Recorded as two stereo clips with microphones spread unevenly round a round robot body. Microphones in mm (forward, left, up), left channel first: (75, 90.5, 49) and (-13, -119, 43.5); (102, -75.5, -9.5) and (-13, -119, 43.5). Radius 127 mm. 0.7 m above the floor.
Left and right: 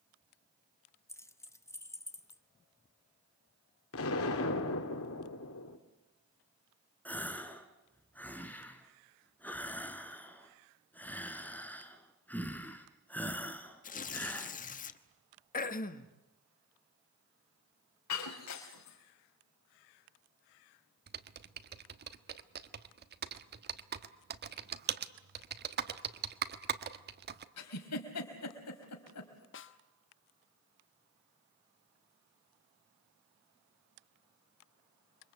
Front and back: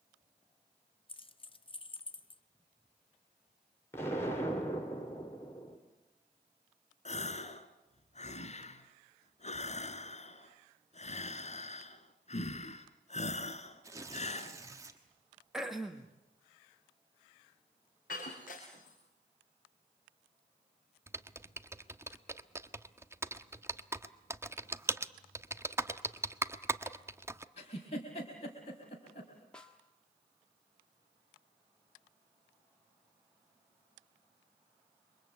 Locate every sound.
1.1 s keys jangling: 10° right, 1.2 m
3.9 s an explosion: 90° left, 2.0 m
7.0 s a gasp: 15° right, 2 m
13.8 s tearing paper: 115° left, 1.2 m
15.5 s throat clearing: 80° left, 1.3 m
18.1 s breaking glass: 65° left, 5 m
21.1 s typing on a keyboard: 80° right, 1.3 m
27.6 s a giggle: 70° left, 4 m
29.5 s a snare drum: 90° left, 1.1 m